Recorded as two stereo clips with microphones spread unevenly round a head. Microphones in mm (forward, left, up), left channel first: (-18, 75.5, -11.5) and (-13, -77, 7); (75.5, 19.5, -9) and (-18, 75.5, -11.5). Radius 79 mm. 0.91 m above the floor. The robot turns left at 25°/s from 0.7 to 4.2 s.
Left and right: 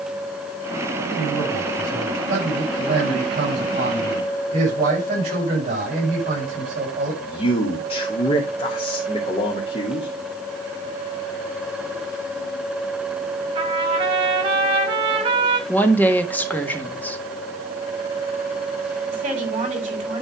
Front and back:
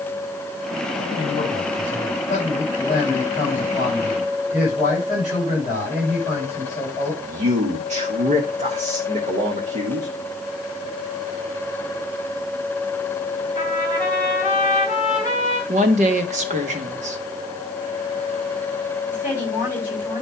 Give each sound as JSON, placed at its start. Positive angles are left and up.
{"t": 1.0, "sound": "a man speaking", "azimuth_deg": -45, "distance_m": 7.0}
{"t": 2.3, "sound": "a man speaking", "azimuth_deg": -90, "distance_m": 5.5}
{"t": 7.2, "sound": "a man speaking", "azimuth_deg": 140, "distance_m": 2.0}
{"t": 13.6, "sound": "a trumpet", "azimuth_deg": -145, "distance_m": 3.0}
{"t": 15.7, "sound": "a woman speaking", "azimuth_deg": 170, "distance_m": 1.5}
{"t": 19.1, "sound": "a woman speaking", "azimuth_deg": -130, "distance_m": 7.0}